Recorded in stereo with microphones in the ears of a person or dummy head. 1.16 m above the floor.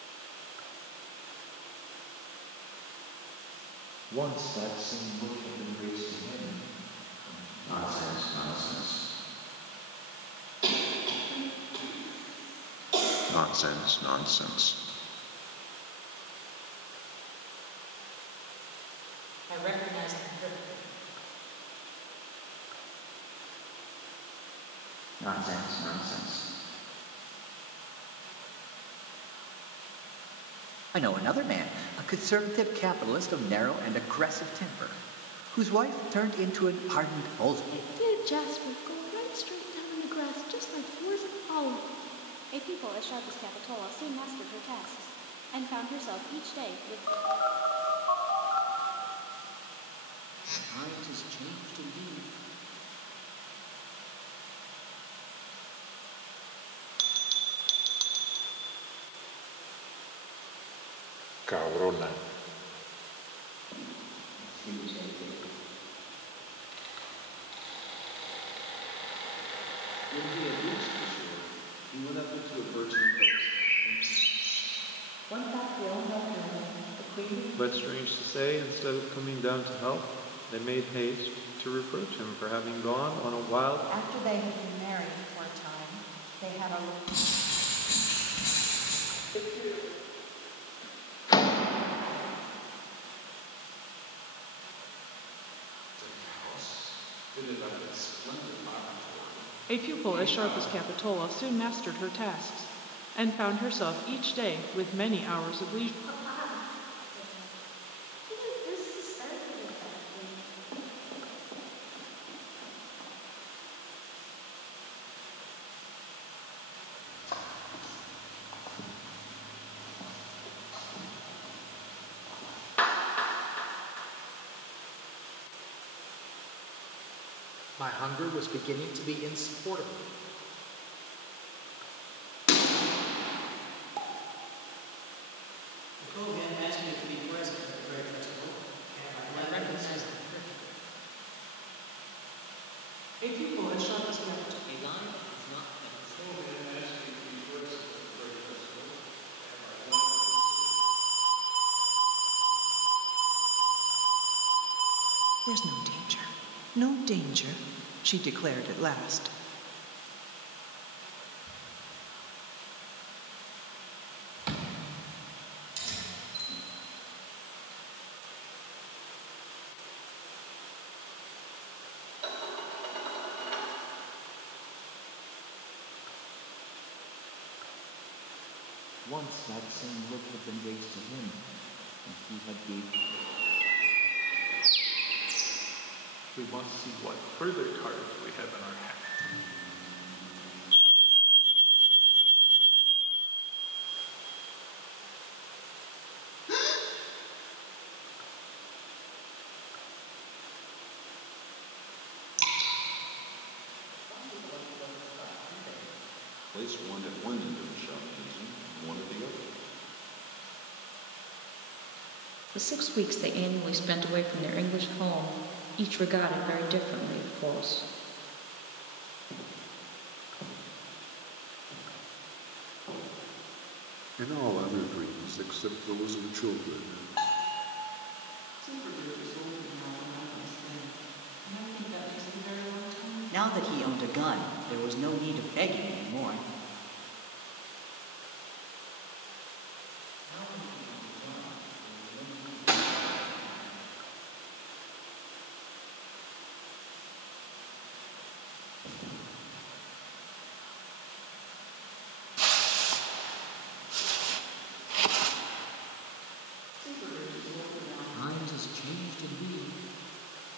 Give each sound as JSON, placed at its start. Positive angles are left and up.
{"t": 4.1, "sound": "a man speaking", "side_deg": -30, "distance_m": 0.7}
{"t": 7.6, "sound": "a man speaking", "side_deg": 30, "distance_m": 2.5}
{"t": 10.6, "sound": "a cough", "side_deg": -20, "distance_m": 3.0}
{"t": 13.3, "sound": "a man speaking", "side_deg": 70, "distance_m": 0.6}
{"t": 19.5, "sound": "a woman speaking", "side_deg": -65, "distance_m": 2.0}
{"t": 25.2, "sound": "a man speaking", "side_deg": 10, "distance_m": 1.2}
{"t": 30.9, "sound": "a man speaking", "side_deg": -50, "distance_m": 0.6}
{"t": 37.7, "sound": "a woman speaking", "side_deg": 50, "distance_m": 0.9}
{"t": 42.5, "sound": "a woman speaking", "side_deg": -25, "distance_m": 0.6}
{"t": 47.1, "sound": "a phone buzzing", "side_deg": 75, "distance_m": 1.5}
{"t": 50.7, "sound": "a man speaking", "side_deg": -85, "distance_m": 1.0}
{"t": 57.0, "sound": "a bell", "side_deg": -75, "distance_m": 0.7}
{"t": 61.5, "sound": "a man speaking", "side_deg": 5, "distance_m": 0.6}
{"t": 63.7, "sound": "a squeak", "side_deg": 0, "distance_m": 2.5}
{"t": 70.1, "sound": "a man speaking", "side_deg": 35, "distance_m": 2.5}
{"t": 72.9, "sound": "a bird", "side_deg": 15, "distance_m": 0.6}
{"t": 75.3, "sound": "a woman speaking", "side_deg": 0, "distance_m": 2.0}
{"t": 77.6, "sound": "a man speaking", "side_deg": 10, "distance_m": 0.8}
{"t": 83.9, "sound": "a woman speaking", "side_deg": -40, "distance_m": 1.1}
{"t": 87.1, "sound": "writing", "side_deg": 20, "distance_m": 2.5}
{"t": 89.3, "sound": "a door slam", "side_deg": 20, "distance_m": 0.8}
{"t": 96.0, "sound": "a man speaking", "side_deg": -80, "distance_m": 3.0}
{"t": 99.7, "sound": "a woman speaking", "side_deg": 5, "distance_m": 0.7}
{"t": 106.0, "sound": "a woman speaking", "side_deg": -5, "distance_m": 3.0}
{"t": 110.4, "sound": "knocking", "side_deg": -80, "distance_m": 2.0}
{"t": 117.0, "sound": "footsteps", "side_deg": 45, "distance_m": 1.9}
{"t": 122.8, "sound": "a clap", "side_deg": 10, "distance_m": 1.1}
{"t": 127.8, "sound": "a man speaking", "side_deg": -5, "distance_m": 0.7}
{"t": 132.5, "sound": "a pop", "side_deg": 65, "distance_m": 1.1}
{"t": 134.0, "sound": "a pop", "side_deg": -60, "distance_m": 1.4}
{"t": 136.0, "sound": "a man speaking", "side_deg": -65, "distance_m": 3.5}
{"t": 139.3, "sound": "a woman speaking", "side_deg": 60, "distance_m": 1.2}
{"t": 143.2, "sound": "a woman speaking", "side_deg": -80, "distance_m": 2.5}
{"t": 144.7, "sound": "a man speaking", "side_deg": 35, "distance_m": 1.5}
{"t": 146.0, "sound": "a man speaking", "side_deg": -65, "distance_m": 2.5}
{"t": 149.9, "sound": "an alarm", "side_deg": -65, "distance_m": 1.5}
{"t": 155.5, "sound": "a woman speaking", "side_deg": -60, "distance_m": 0.5}
{"t": 161.5, "sound": "a thud", "side_deg": -55, "distance_m": 1.3}
{"t": 165.8, "sound": "keys jangling", "side_deg": -80, "distance_m": 3.5}
{"t": 172.2, "sound": "dishes clattering", "side_deg": -40, "distance_m": 2.5}
{"t": 179.1, "sound": "a man speaking", "side_deg": 10, "distance_m": 0.7}
{"t": 182.9, "sound": "a bird", "side_deg": -35, "distance_m": 1.4}
{"t": 186.4, "sound": "a man speaking", "side_deg": 5, "distance_m": 1.1}
{"t": 189.0, "sound": "a microwave", "side_deg": -85, "distance_m": 3.5}
{"t": 190.7, "sound": "a fire alarm", "side_deg": -45, "distance_m": 2.5}
{"t": 196.5, "sound": "a gasp", "side_deg": 60, "distance_m": 0.6}
{"t": 202.4, "sound": "dripping", "side_deg": -55, "distance_m": 2.0}
{"t": 204.1, "sound": "a man speaking", "side_deg": -20, "distance_m": 4.0}
{"t": 206.5, "sound": "a man speaking", "side_deg": -10, "distance_m": 1.0}
{"t": 212.6, "sound": "a woman speaking", "side_deg": -45, "distance_m": 0.8}
{"t": 219.3, "sound": "footsteps", "side_deg": -25, "distance_m": 4.0}
{"t": 224.2, "sound": "a man speaking", "side_deg": -55, "distance_m": 0.8}
{"t": 227.2, "sound": "a bell", "side_deg": 25, "distance_m": 1.4}
{"t": 228.6, "sound": "a woman speaking", "side_deg": -70, "distance_m": 3.5}
{"t": 233.3, "sound": "a man speaking", "side_deg": -55, "distance_m": 0.7}
{"t": 240.3, "sound": "a man speaking", "side_deg": -85, "distance_m": 4.5}
{"t": 242.7, "sound": "a gunshot", "side_deg": -15, "distance_m": 2.0}
{"t": 248.8, "sound": "a thud", "side_deg": -75, "distance_m": 1.8}
{"t": 252.4, "sound": "a whoosh", "side_deg": -75, "distance_m": 0.6}
{"t": 256.8, "sound": "a woman speaking", "side_deg": -35, "distance_m": 4.0}
{"t": 258.1, "sound": "a man speaking", "side_deg": 70, "distance_m": 1.6}